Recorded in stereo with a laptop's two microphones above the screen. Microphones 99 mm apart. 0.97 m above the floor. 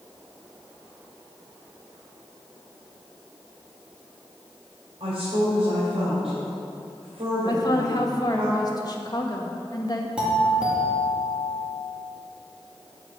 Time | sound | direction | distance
5.0 | a woman speaking | 85° right | 3.5 m
7.5 | a woman speaking | 40° left (ahead or behind) | 1.2 m
10.2 | a doorbell | 10° right (ahead or behind) | 2 m